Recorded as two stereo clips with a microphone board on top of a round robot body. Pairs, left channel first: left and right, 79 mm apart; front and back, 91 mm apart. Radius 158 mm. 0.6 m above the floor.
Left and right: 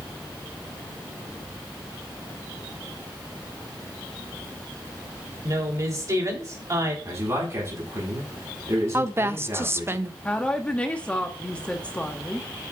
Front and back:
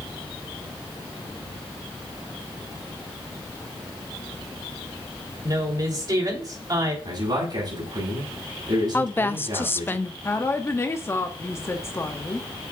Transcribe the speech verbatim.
No, Miz Stevens, I... As you like, answered the Queen. There is how best to spend... Had I been Aesop, he said slyly,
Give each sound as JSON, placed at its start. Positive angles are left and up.
{"t": 5.4, "sound": "a woman speaking", "azimuth_deg": -135, "distance_m": 3.0}
{"t": 7.0, "sound": "a man speaking", "azimuth_deg": -140, "distance_m": 5.5}
{"t": 8.9, "sound": "a woman speaking", "azimuth_deg": -50, "distance_m": 0.7}
{"t": 10.2, "sound": "a woman speaking", "azimuth_deg": 30, "distance_m": 1.2}